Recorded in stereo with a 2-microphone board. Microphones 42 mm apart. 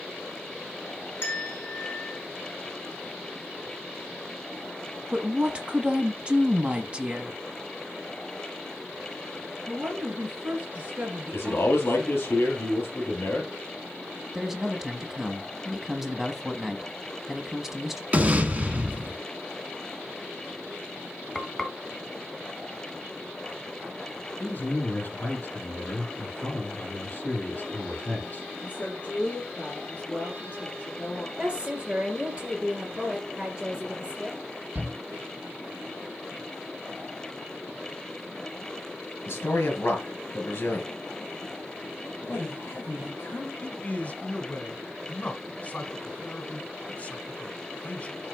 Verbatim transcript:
But what could I do, my dear? I wonder who first discovered the... Is it always like this here? He whispered to Merrick. There's another time to come, and it comes in about a fortnight. Then it comes to Mister It was numerous bites from there, and followed by a serious ill effects. And so Julia Cloud was well content to go on. That suits her, and you too being a poet, cried Josie with a stick. The story of Rock, the Brazilian. What in heaven become? It is, in a way, not psychical therapy, but psychical attention.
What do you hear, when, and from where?
1.2 s a bell: 60° left (ahead or behind), 4 m
5.1 s a woman speaking: 30° right (ahead or behind), 1.1 m
9.7 s a woman speaking: 40° right (ahead or behind), 1.9 m
11.3 s a man speaking: 65° left (ahead or behind), 4.5 m
14.3 s a man speaking: 10° right (ahead or behind), 1.1 m
18.1 s an explosion: 40° right (ahead or behind), 0.8 m
21.4 s frying: 5° left (ahead or behind), 1.2 m
24.4 s a man speaking: 40° left (ahead or behind), 5 m
28.6 s a woman speaking: 35° left (ahead or behind), 3.5 m
31.4 s a woman speaking: 25° right (ahead or behind), 2.5 m
34.8 s a shout: 55° right (ahead or behind), 3.5 m
39.3 s a man speaking: 60° left (ahead or behind), 4 m
42.2 s a woman speaking: 55° left (ahead or behind), 3.5 m
43.6 s a man speaking: 30° left (ahead or behind), 1.5 m